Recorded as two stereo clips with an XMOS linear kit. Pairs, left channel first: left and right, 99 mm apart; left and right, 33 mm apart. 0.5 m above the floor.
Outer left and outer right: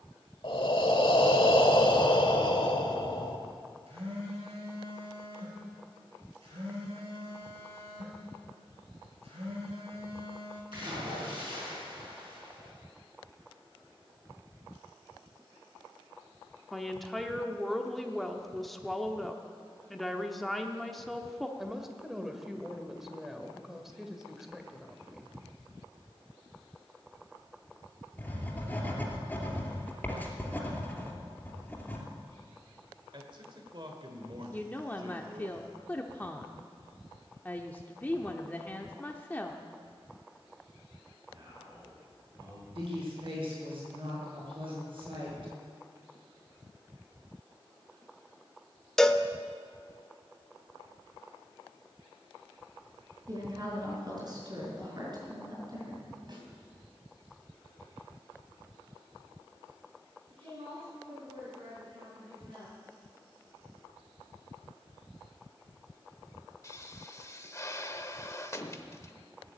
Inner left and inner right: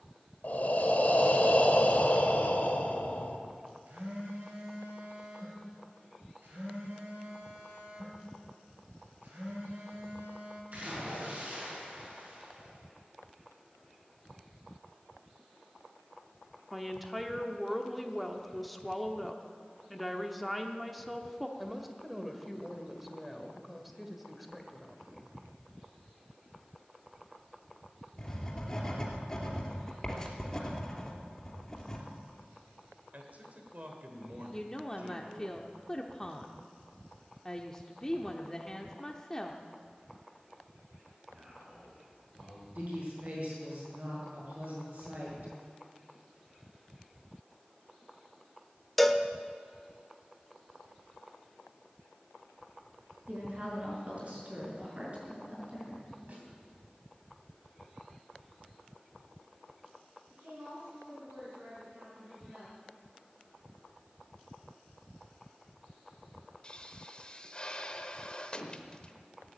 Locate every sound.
0.4 s breathing: 60° left (ahead or behind), 1.7 m
3.9 s a phone buzzing: 75° right (ahead or behind), 4.5 m
10.7 s a splash: 55° right (ahead or behind), 7 m
16.7 s a woman speaking: centre (ahead or behind), 1.1 m
21.6 s a woman speaking: 5° right (ahead or behind), 1.7 m
28.2 s writing: 15° left (ahead or behind), 2.5 m
33.1 s a man speaking: 55° right (ahead or behind), 1.8 m
34.5 s a woman speaking: 20° left (ahead or behind), 0.8 m
41.3 s a man speaking: 45° right (ahead or behind), 5.5 m
42.8 s a woman speaking: 60° right (ahead or behind), 7.5 m
49.0 s a cowbell: 5° left (ahead or behind), 0.8 m
53.3 s a woman speaking: 45° right (ahead or behind), 5.5 m
56.3 s a snare drum: 50° right (ahead or behind), 3.5 m
60.3 s a woman speaking: 75° right (ahead or behind), 6.5 m
66.6 s a pop: 30° left (ahead or behind), 0.9 m